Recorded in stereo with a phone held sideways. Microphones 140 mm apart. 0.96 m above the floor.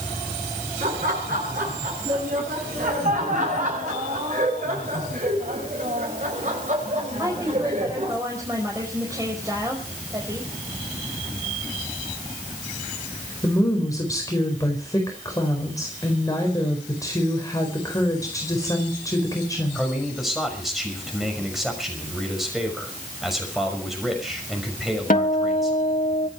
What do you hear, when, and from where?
0.8 s laughter: 80° right, 9 m; by 8.2 s 55° right (ahead or behind), 4 m
7.2 s a woman speaking: 20° right (ahead or behind), 5.5 m
13.4 s a woman speaking: 25° left (ahead or behind), 4.5 m
19.8 s a man speaking: centre (ahead or behind), 6 m
25.1 s a guitar: 70° left (ahead or behind), 1.3 m